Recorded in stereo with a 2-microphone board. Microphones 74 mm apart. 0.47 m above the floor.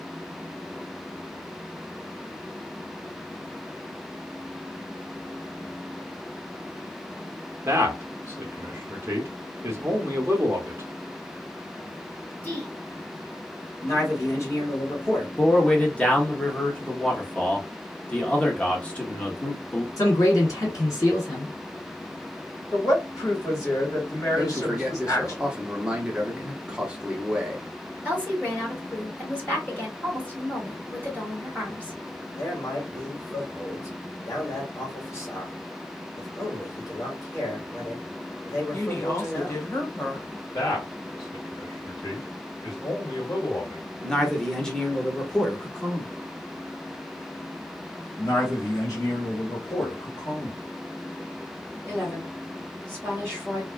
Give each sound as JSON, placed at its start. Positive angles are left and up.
{"t": 7.7, "sound": "a man speaking", "side_deg": -35, "distance_m": 0.8}
{"t": 12.4, "sound": "a woman speaking", "side_deg": 30, "distance_m": 1.1}
{"t": 13.8, "sound": "a man speaking", "side_deg": 40, "distance_m": 1.5}
{"t": 15.4, "sound": "a man speaking", "side_deg": 15, "distance_m": 0.9}
{"t": 20.0, "sound": "a man speaking", "side_deg": 45, "distance_m": 2.0}
{"t": 22.7, "sound": "a woman speaking", "side_deg": 45, "distance_m": 1.7}
{"t": 24.4, "sound": "a man speaking", "side_deg": -10, "distance_m": 0.7}
{"t": 28.1, "sound": "a woman speaking", "side_deg": 20, "distance_m": 1.8}
{"t": 32.4, "sound": "a man speaking", "side_deg": 40, "distance_m": 1.8}
{"t": 38.7, "sound": "a woman speaking", "side_deg": 35, "distance_m": 1.2}
{"t": 40.5, "sound": "a man speaking", "side_deg": 45, "distance_m": 1.6}
{"t": 44.0, "sound": "a man speaking", "side_deg": 10, "distance_m": 0.8}
{"t": 48.2, "sound": "a man speaking", "side_deg": 45, "distance_m": 1.6}
{"t": 51.9, "sound": "a woman speaking", "side_deg": -10, "distance_m": 1.4}